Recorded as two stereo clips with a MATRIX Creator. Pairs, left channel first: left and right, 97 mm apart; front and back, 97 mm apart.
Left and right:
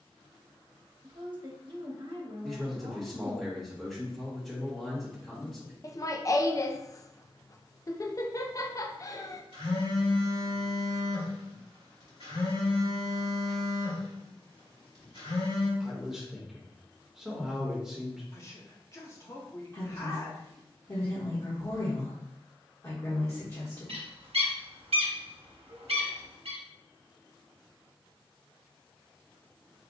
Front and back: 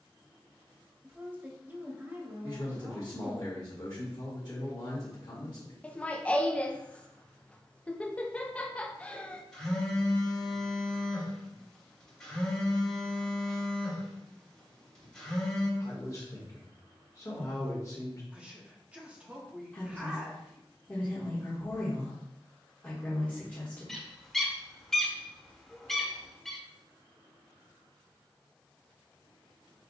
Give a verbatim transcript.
These relatively small areas of ocean follow the general lines of the continents. It's my anus. I was thinking. Somehow it seemed... I should just hope we Habitus. had. Evidently corporeal, I grimly suggested.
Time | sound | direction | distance
1.0 | a woman speaking | 110° right | 1.3 m
2.4 | a man speaking | straight ahead | 1.1 m
5.8 | laughter | 70° left | 0.5 m
9.5 | a phone buzzing | 85° left | 2 m
15.8 | a man speaking | 10° right | 1.2 m
18.3 | a woman speaking | 115° left | 0.9 m
19.7 | a woman speaking | 65° left | 1.1 m
23.9 | a bird | 85° right | 0.9 m